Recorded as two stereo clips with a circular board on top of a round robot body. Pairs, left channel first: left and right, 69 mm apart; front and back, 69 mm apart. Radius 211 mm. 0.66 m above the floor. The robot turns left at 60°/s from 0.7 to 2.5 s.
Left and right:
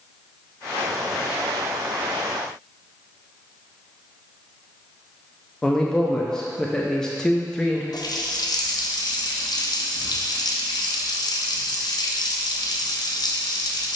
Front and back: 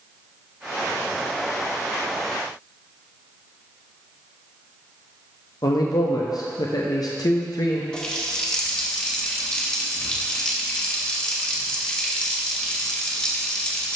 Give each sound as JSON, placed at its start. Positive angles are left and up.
{"t": 5.6, "sound": "a man speaking", "azimuth_deg": 10, "distance_m": 0.9}
{"t": 7.9, "sound": "a running tap", "azimuth_deg": 80, "distance_m": 1.1}